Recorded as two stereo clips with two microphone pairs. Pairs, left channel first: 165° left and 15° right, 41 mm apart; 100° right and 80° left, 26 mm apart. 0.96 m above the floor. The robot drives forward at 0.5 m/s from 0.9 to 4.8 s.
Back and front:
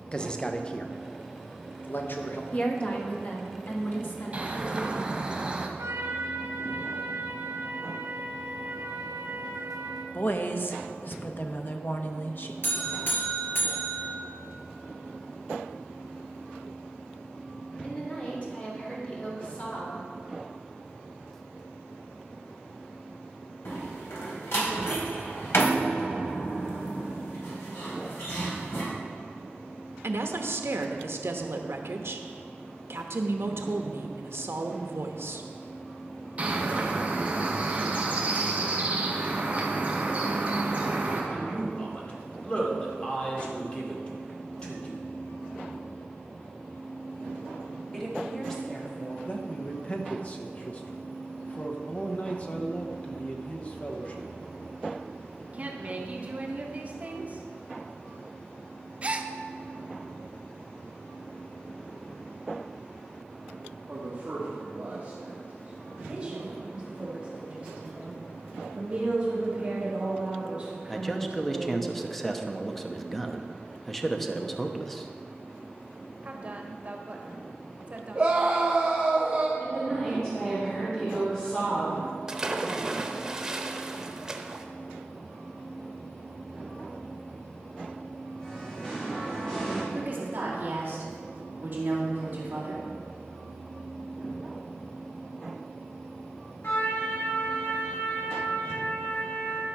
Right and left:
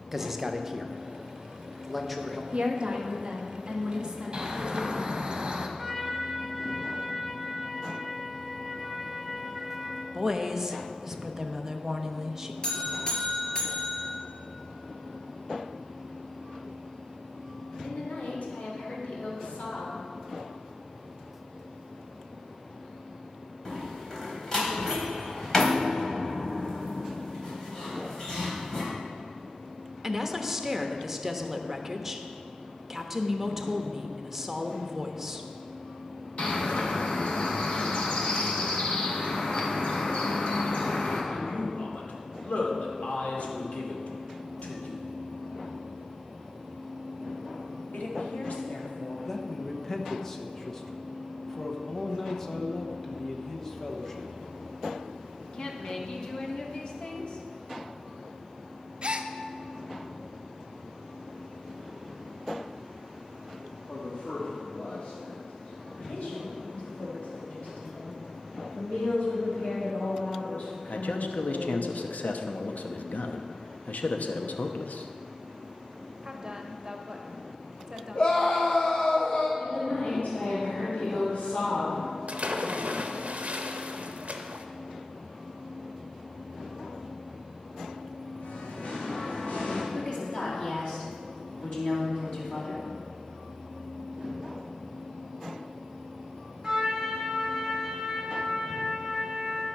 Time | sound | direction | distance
0.1 | a man speaking | 135° left | 0.8 m
2.5 | a woman speaking | 115° left | 1.6 m
4.3 | a bird | 35° left | 1.3 m
5.8 | a trumpet | 25° right | 1.9 m
10.1 | a woman speaking | 145° left | 0.9 m
12.6 | a buzzer | 160° right | 3 m
17.8 | a woman speaking | 135° right | 2.5 m
23.6 | a door slam | 170° right | 4 m
30.0 | a woman speaking | straight ahead | 1.0 m
36.4 | a bird | 70° right | 1.7 m
41.3 | a man speaking | 130° right | 2 m
47.9 | a woman speaking | 115° right | 2 m
49.2 | a man speaking | 165° right | 1.0 m
55.5 | a woman speaking | 60° right | 1.4 m
59.0 | a gasp | 45° left | 0.6 m
63.9 | a man speaking | 65° right | 2 m
66.1 | a woman speaking | 80° right | 4 m
70.9 | a man speaking | 110° right | 0.9 m
76.2 | a woman speaking | 30° left | 1.1 m
78.2 | a scream | 75° right | 1.2 m
79.6 | a woman speaking | 120° right | 3 m
82.3 | a splash | 60° left | 0.8 m
88.4 | singing | 125° right | 3 m
89.9 | a woman speaking | 65° right | 3 m
96.6 | a trumpet | 150° left | 1.9 m